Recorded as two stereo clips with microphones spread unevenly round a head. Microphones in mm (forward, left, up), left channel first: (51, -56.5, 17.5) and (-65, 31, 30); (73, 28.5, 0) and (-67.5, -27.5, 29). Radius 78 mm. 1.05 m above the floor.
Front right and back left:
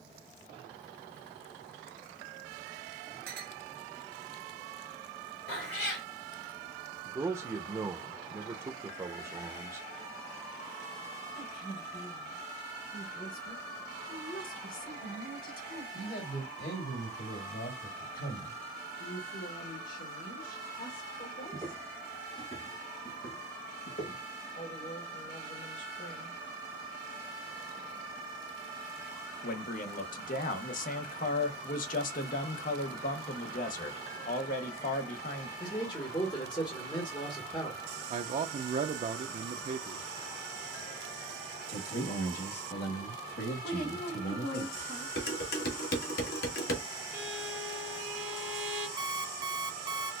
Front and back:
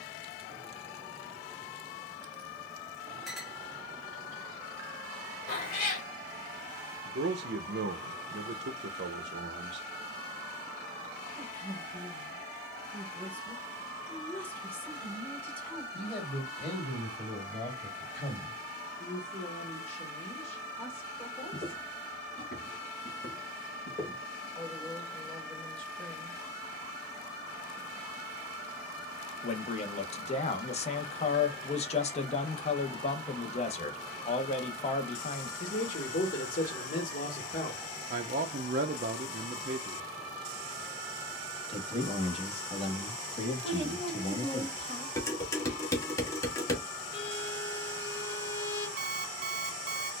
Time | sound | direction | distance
3.3 | a clink | 115° left | 0.9 m
5.5 | a cat meowing | 15° right | 1.6 m
7.0 | a man speaking | 145° right | 0.5 m
11.3 | a woman speaking | 55° right | 1.8 m
15.9 | a man speaking | 25° right | 2.5 m
19.0 | a woman speaking | 60° right | 1.4 m
21.5 | footsteps | 50° left | 1.6 m
24.6 | a woman speaking | 60° right | 1.8 m
29.4 | a man speaking | 15° right | 0.8 m
35.6 | a man speaking | 20° left | 1.2 m
38.1 | a man speaking | 170° left | 0.5 m
41.7 | a man speaking | 30° right | 1.1 m
43.6 | a woman speaking | 25° right | 1.8 m
45.2 | dishes clattering | 50° right | 1.2 m
47.1 | a violin | 80° left | 0.9 m
49.0 | an alarm clock | 160° right | 0.9 m